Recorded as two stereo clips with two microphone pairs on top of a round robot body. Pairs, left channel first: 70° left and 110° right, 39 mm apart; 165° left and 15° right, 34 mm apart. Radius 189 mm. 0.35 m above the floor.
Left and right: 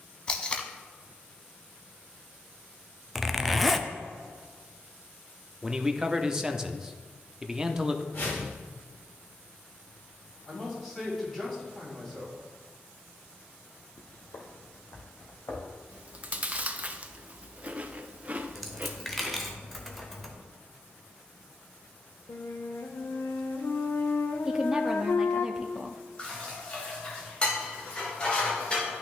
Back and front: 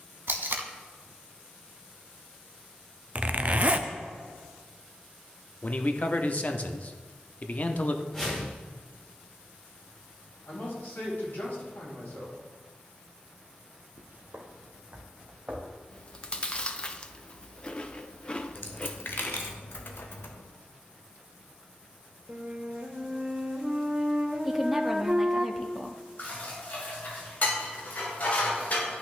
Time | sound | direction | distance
0.3 | tape being pulled | straight ahead | 0.8 m
3.1 | a zipper | 20° right | 0.8 m
5.6 | a man speaking | straight behind | 0.9 m
8.1 | a whoosh | 85° left | 3.5 m
10.5 | a man speaking | 145° left | 3.5 m
14.0 | footsteps | 15° left | 0.6 m
15.9 | chewing | 135° right | 0.7 m
18.6 | a dropped coin | 155° left | 1.0 m
22.3 | a flute | 50° left | 0.8 m
24.4 | a woman speaking | 50° right | 0.8 m
26.2 | dishes clattering | 130° left | 2 m